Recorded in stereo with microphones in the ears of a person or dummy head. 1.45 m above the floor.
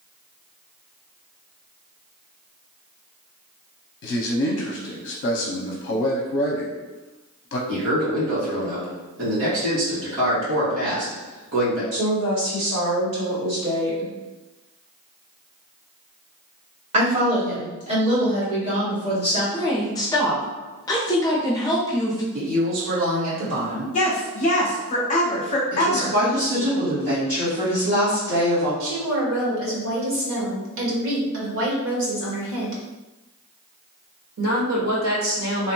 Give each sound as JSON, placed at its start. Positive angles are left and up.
{"t": 4.0, "sound": "a man speaking", "side_deg": 60, "distance_m": 0.6}
{"t": 7.7, "sound": "a man speaking", "side_deg": -70, "distance_m": 1.8}
{"t": 11.9, "sound": "a woman speaking", "side_deg": -80, "distance_m": 1.9}
{"t": 16.9, "sound": "a woman speaking", "side_deg": -30, "distance_m": 1.1}
{"t": 19.5, "sound": "a woman speaking", "side_deg": 20, "distance_m": 0.7}
{"t": 22.3, "sound": "a woman speaking", "side_deg": -70, "distance_m": 1.9}
{"t": 23.9, "sound": "a woman speaking", "side_deg": 40, "distance_m": 0.8}
{"t": 25.7, "sound": "a woman speaking", "side_deg": -50, "distance_m": 1.1}
{"t": 28.8, "sound": "a woman speaking", "side_deg": -70, "distance_m": 1.1}
{"t": 34.4, "sound": "a woman speaking", "side_deg": -80, "distance_m": 1.3}